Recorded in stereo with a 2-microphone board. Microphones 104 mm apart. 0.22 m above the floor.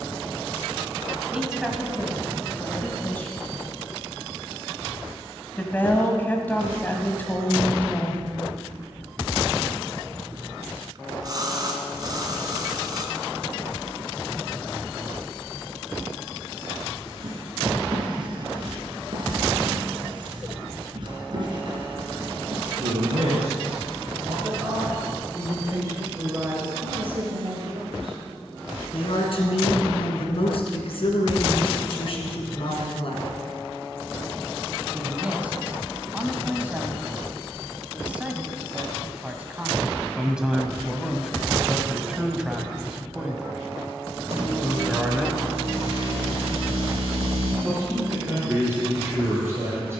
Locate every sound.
1.3 s a woman speaking: 10° right (ahead or behind), 1.6 m; by 3.7 s 20° left (ahead or behind), 3 m
5.6 s a woman speaking: 20° left (ahead or behind), 1.4 m
10.9 s a splash: 40° right (ahead or behind), 1.7 m
17.1 s writing: 45° right (ahead or behind), 3.5 m
22.8 s a man speaking: 60° right (ahead or behind), 3 m
24.4 s a woman speaking: 25° right (ahead or behind), 3.5 m
26.8 s a woman speaking: 60° right (ahead or behind), 3 m
28.9 s a woman speaking: 60° left (ahead or behind), 2.5 m
34.9 s a man speaking: 15° right (ahead or behind), 1.1 m
40.2 s a man speaking: 10° right (ahead or behind), 1.4 m
44.3 s a microwave: 70° right (ahead or behind), 6 m
47.6 s a man speaking: 25° right (ahead or behind), 4.5 m